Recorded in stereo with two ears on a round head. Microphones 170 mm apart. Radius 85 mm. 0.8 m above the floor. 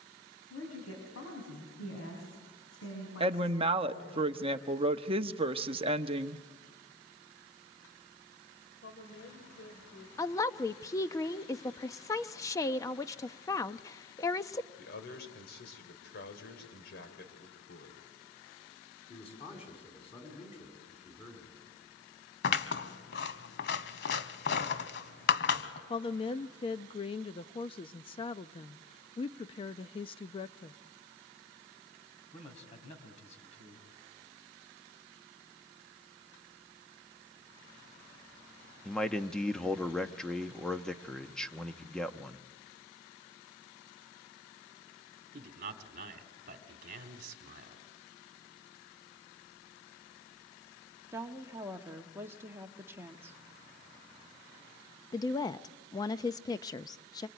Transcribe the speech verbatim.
Where'd you get Phronsie? he asked, standing quite Edwin still. Mallett, for example, wrote his verses ending, "A lovely pea green is the precise shade on which to found aristocracy." The others insisted of trousers and jacket with hood. He was conscious of a sudden interest as she heard them. While the men fed grain to the horses and saddled them, we prepared a hasty breakfast. We must have nothing to see to. He might indeed hold a rectory or a vicarage when he could get one. He did not deny it, but began to smile. Crowley, however, was to have the chance. The duet, one of his pictures,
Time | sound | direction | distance
0.5 | a woman speaking | 80° left | 6.5 m
3.2 | a woman speaking | 30° right (ahead or behind) | 0.9 m
8.8 | a woman speaking | 65° left (ahead or behind) | 3 m
10.2 | a woman speaking | 15° left (ahead or behind) | 0.7 m
14.8 | a man speaking | 60° left (ahead or behind) | 4 m
19.1 | a man speaking | 30° left (ahead or behind) | 6.5 m
22.4 | scissors | 60° left (ahead or behind) | 1.2 m
25.9 | a woman speaking | 30° left (ahead or behind) | 0.6 m
32.3 | a man speaking | 35° left (ahead or behind) | 5 m
38.9 | a man speaking | 5° left (ahead or behind) | 1.0 m
45.3 | a man speaking | 45° right (ahead or behind) | 2 m
51.1 | a woman speaking | 15° right (ahead or behind) | 1.4 m
55.1 | a woman speaking | 20° left (ahead or behind) | 0.6 m